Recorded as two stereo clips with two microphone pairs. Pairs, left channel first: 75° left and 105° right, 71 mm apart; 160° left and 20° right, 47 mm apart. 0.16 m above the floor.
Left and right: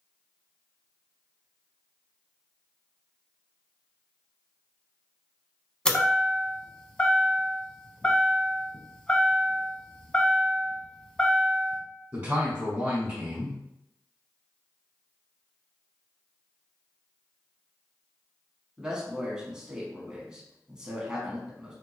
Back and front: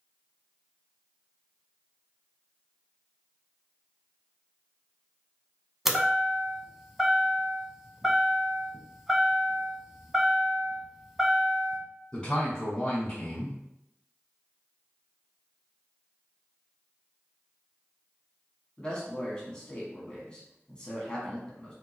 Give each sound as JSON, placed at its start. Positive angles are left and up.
{"t": 5.8, "sound": "a chime", "azimuth_deg": 40, "distance_m": 0.7}
{"t": 12.1, "sound": "a man speaking", "azimuth_deg": -150, "distance_m": 1.3}
{"t": 18.8, "sound": "a man speaking", "azimuth_deg": -165, "distance_m": 1.2}